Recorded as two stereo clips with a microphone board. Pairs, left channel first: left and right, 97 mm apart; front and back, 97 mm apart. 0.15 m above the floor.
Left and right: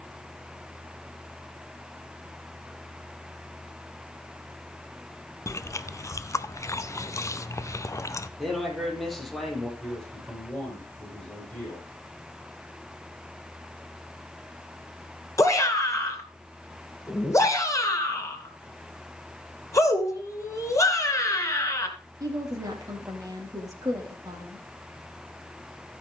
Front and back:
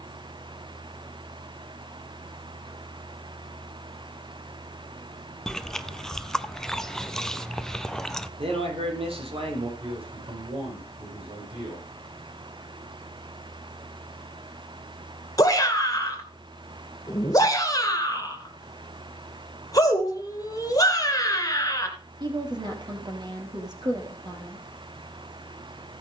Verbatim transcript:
Then I heard Missus Langmore do it from one. It was ideal. Evil does not come from man who is good at fire.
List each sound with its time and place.
5.5 s chewing: 80° left, 0.5 m
8.4 s a man speaking: straight behind, 3.5 m
9.8 s a man speaking: 170° left, 8 m
15.4 s a shout: 40° left, 2.5 m
22.2 s a woman speaking: 145° right, 3.5 m